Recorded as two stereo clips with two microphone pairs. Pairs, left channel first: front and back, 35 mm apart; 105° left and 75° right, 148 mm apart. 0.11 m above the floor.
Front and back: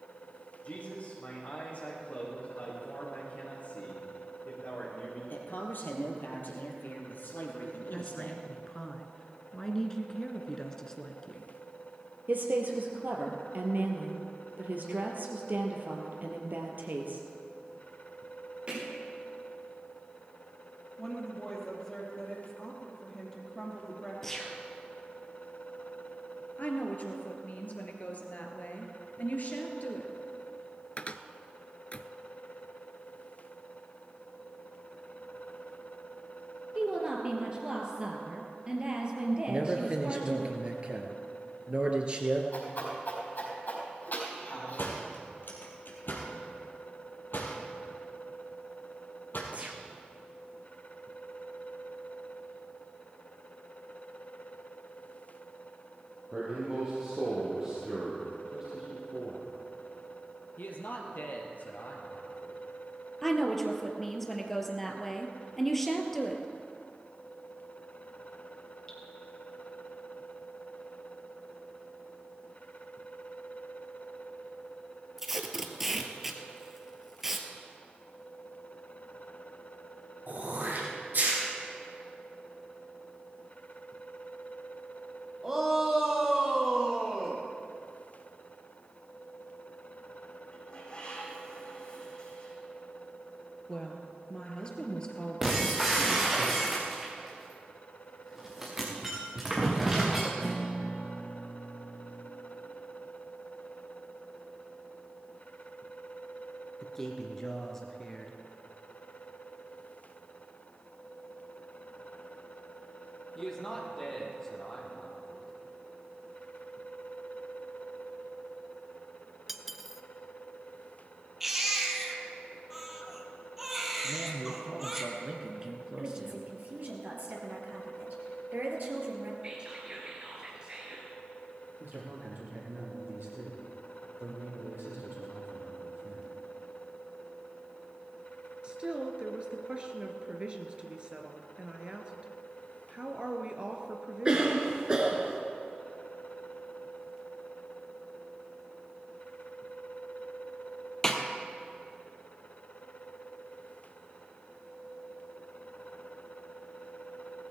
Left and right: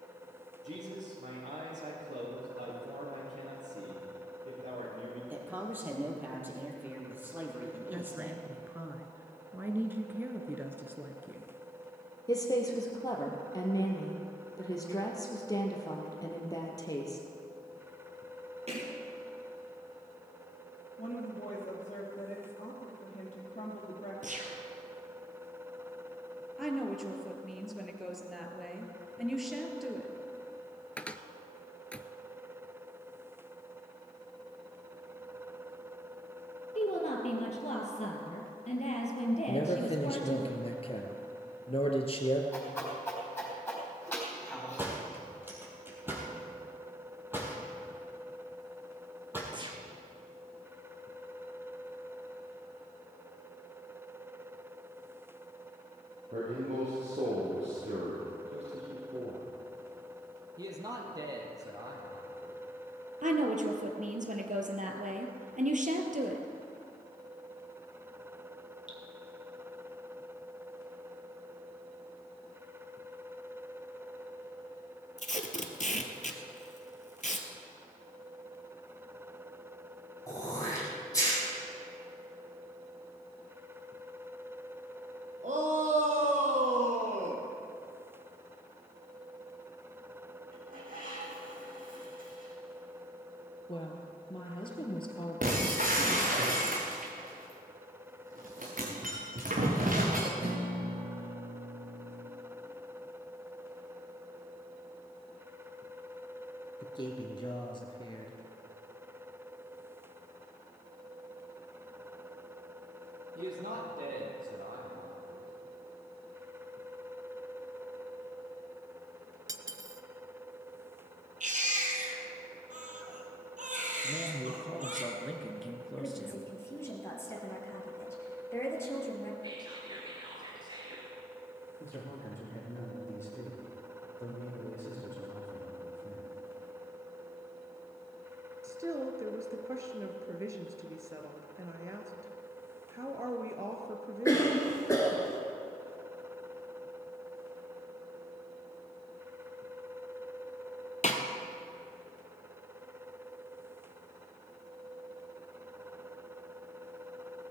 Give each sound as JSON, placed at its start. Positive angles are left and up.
{"t": 0.6, "sound": "a man speaking", "azimuth_deg": -40, "distance_m": 5.5}
{"t": 5.3, "sound": "a man speaking", "azimuth_deg": 0, "distance_m": 3.0}
{"t": 7.9, "sound": "a woman speaking", "azimuth_deg": -30, "distance_m": 1.3}
{"t": 12.3, "sound": "a woman speaking", "azimuth_deg": 170, "distance_m": 2.5}
{"t": 18.7, "sound": "hammering", "azimuth_deg": -120, "distance_m": 6.0}
{"t": 21.0, "sound": "a woman speaking", "azimuth_deg": 80, "distance_m": 2.5}
{"t": 24.2, "sound": "a gunshot", "azimuth_deg": -75, "distance_m": 2.0}
{"t": 26.6, "sound": "a woman speaking", "azimuth_deg": 15, "distance_m": 2.0}
{"t": 31.0, "sound": "a cupboard door", "azimuth_deg": 30, "distance_m": 0.6}
{"t": 36.8, "sound": "a woman speaking", "azimuth_deg": 130, "distance_m": 3.0}
{"t": 39.5, "sound": "a man speaking", "azimuth_deg": 135, "distance_m": 1.9}
{"t": 42.5, "sound": "a whoosh", "azimuth_deg": 30, "distance_m": 5.0}
{"t": 44.8, "sound": "a door slam", "azimuth_deg": 0, "distance_m": 2.5}
{"t": 49.5, "sound": "a gunshot", "azimuth_deg": -130, "distance_m": 1.6}
{"t": 56.3, "sound": "a man speaking", "azimuth_deg": -110, "distance_m": 4.0}
{"t": 60.6, "sound": "a man speaking", "azimuth_deg": -15, "distance_m": 3.0}
{"t": 63.2, "sound": "a woman speaking", "azimuth_deg": -80, "distance_m": 2.0}
{"t": 68.9, "sound": "dripping", "azimuth_deg": 60, "distance_m": 2.0}
{"t": 75.2, "sound": "tape being pulled", "azimuth_deg": 105, "distance_m": 1.4}
{"t": 80.3, "sound": "throat clearing", "azimuth_deg": 175, "distance_m": 5.5}
{"t": 85.4, "sound": "a shout", "azimuth_deg": -100, "distance_m": 3.5}
{"t": 90.5, "sound": "a bird", "azimuth_deg": -60, "distance_m": 4.0}
{"t": 93.7, "sound": "a woman speaking", "azimuth_deg": 60, "distance_m": 2.5}
{"t": 95.4, "sound": "breaking glass", "azimuth_deg": -100, "distance_m": 3.5}
{"t": 100.4, "sound": "a guitar", "azimuth_deg": -80, "distance_m": 3.0}
{"t": 106.8, "sound": "a man speaking", "azimuth_deg": 75, "distance_m": 1.4}
{"t": 113.3, "sound": "a man speaking", "azimuth_deg": -75, "distance_m": 4.0}
{"t": 119.5, "sound": "cutlery clinking", "azimuth_deg": -100, "distance_m": 0.7}
{"t": 121.4, "sound": "a baby crying", "azimuth_deg": -95, "distance_m": 1.8}
{"t": 124.0, "sound": "a man speaking", "azimuth_deg": -160, "distance_m": 1.6}
{"t": 126.0, "sound": "a woman speaking", "azimuth_deg": 175, "distance_m": 2.5}
{"t": 129.4, "sound": "whispering", "azimuth_deg": -120, "distance_m": 1.6}
{"t": 131.8, "sound": "a man speaking", "azimuth_deg": 180, "distance_m": 4.0}
{"t": 138.6, "sound": "a woman speaking", "azimuth_deg": -135, "distance_m": 1.4}
{"t": 144.2, "sound": "a cough", "azimuth_deg": 155, "distance_m": 1.4}
{"t": 151.0, "sound": "a snare drum", "azimuth_deg": 80, "distance_m": 1.4}